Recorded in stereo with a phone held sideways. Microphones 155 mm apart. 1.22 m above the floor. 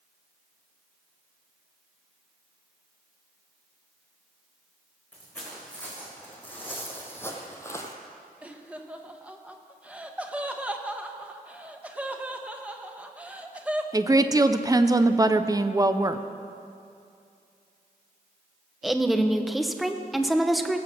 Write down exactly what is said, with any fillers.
A great deal depends on the butter being well worked. It needed a new case spring and some of the screws.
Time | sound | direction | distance
5.1 | footsteps | 10° left (ahead or behind) | 4 m
8.4 | laughter | 10° right (ahead or behind) | 1.1 m
13.9 | a woman speaking | 25° right (ahead or behind) | 0.5 m
18.8 | a woman speaking | centre (ahead or behind) | 0.8 m